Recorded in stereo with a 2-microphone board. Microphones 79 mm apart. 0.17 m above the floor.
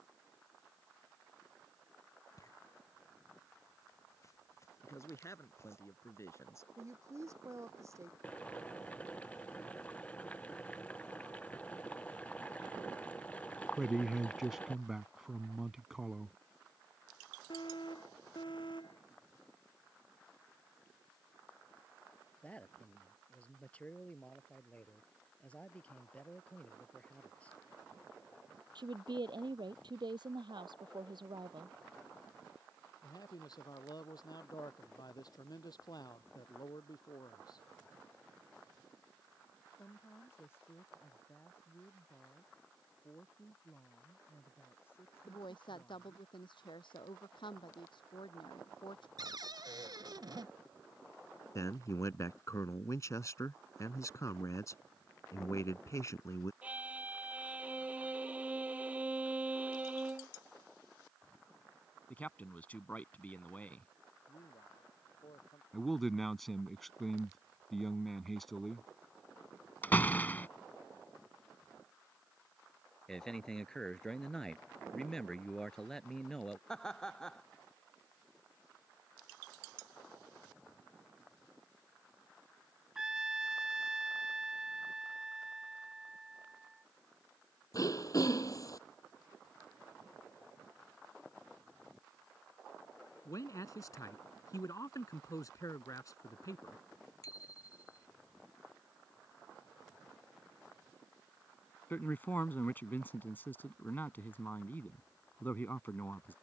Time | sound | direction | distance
2.4 | footsteps | 45° left (ahead or behind) | ?
4.8 | a man speaking | 35° left (ahead or behind) | ?
6.8 | a woman speaking | 35° right (ahead or behind) | ?
8.2 | boiling | 20° left (ahead or behind) | ?
13.8 | a man speaking | 5° right (ahead or behind) | ?
17.5 | an alarm | 75° left (ahead or behind) | ?
22.4 | a man speaking | 15° left (ahead or behind) | ?
28.8 | a woman speaking | 65° right (ahead or behind) | ?
33.0 | a man speaking | 55° left (ahead or behind) | ?
39.8 | a woman speaking | 30° left (ahead or behind) | ?
45.3 | a woman speaking | 80° left | ?
49.2 | a cupboard door | 60° right (ahead or behind) | ?
51.5 | a man speaking | 40° left (ahead or behind) | ?
56.6 | a violin | 15° right (ahead or behind) | ?
62.1 | a man speaking | 20° left (ahead or behind) | ?
64.3 | a man speaking | 75° left (ahead or behind) | ?
65.7 | a man speaking | centre (ahead or behind) | ?
69.8 | a door slam | 20° left (ahead or behind) | ?
73.1 | a man speaking | 5° left (ahead or behind) | ?
76.7 | laughter | 10° left (ahead or behind) | ?
83.0 | a trumpet | 10° right (ahead or behind) | ?
87.7 | throat clearing | 45° left (ahead or behind) | ?
93.2 | a man speaking | 45° left (ahead or behind) | ?
97.2 | a bicycle bell | 50° left (ahead or behind) | ?
101.9 | a man speaking | 25° left (ahead or behind) | ?